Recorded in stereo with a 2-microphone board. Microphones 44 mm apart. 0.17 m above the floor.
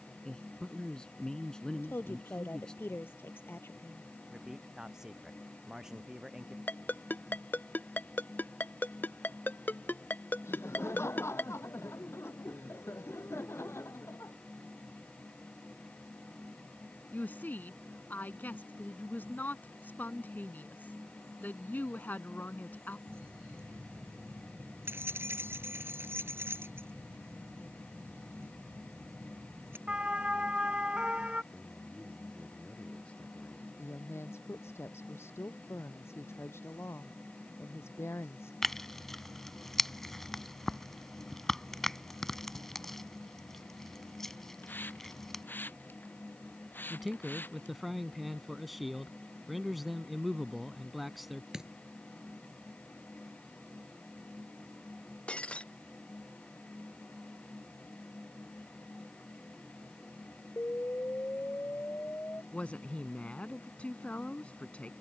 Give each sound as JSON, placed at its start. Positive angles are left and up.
{"t": 0.2, "sound": "a man speaking", "side_deg": 20}
{"t": 1.7, "sound": "a woman speaking", "side_deg": 55}
{"t": 4.3, "sound": "a man speaking", "side_deg": -10}
{"t": 6.7, "sound": "a ringtone", "side_deg": 45}
{"t": 10.4, "sound": "laughter", "side_deg": 80}
{"t": 17.1, "sound": "a woman speaking", "side_deg": 45}
{"t": 23.1, "sound": "keys jangling", "side_deg": -60}
{"t": 29.9, "sound": "a siren", "side_deg": -20}
{"t": 31.5, "sound": "a man speaking", "side_deg": 30}
{"t": 33.8, "sound": "a woman speaking", "side_deg": 75}
{"t": 38.6, "sound": "tearing paper", "side_deg": 5}
{"t": 44.6, "sound": "a hiss", "side_deg": 50}
{"t": 46.9, "sound": "a man speaking", "side_deg": 0}
{"t": 51.5, "sound": "a dropped coin", "side_deg": -15}
{"t": 55.3, "sound": "breaking glass", "side_deg": 30}
{"t": 60.6, "sound": "an explosion", "side_deg": 50}
{"t": 62.5, "sound": "a woman speaking", "side_deg": 30}